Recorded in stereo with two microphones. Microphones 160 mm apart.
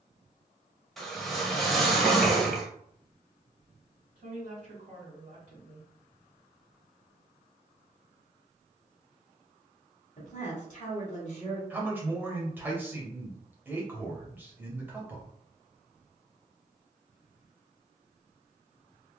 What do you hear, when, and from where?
1.0 s a whoosh: centre (ahead or behind), 0.8 m
4.2 s a woman speaking: 50° right (ahead or behind), 2.0 m
10.2 s a woman speaking: 55° left (ahead or behind), 1.6 m
11.7 s a man speaking: 10° right (ahead or behind), 1.1 m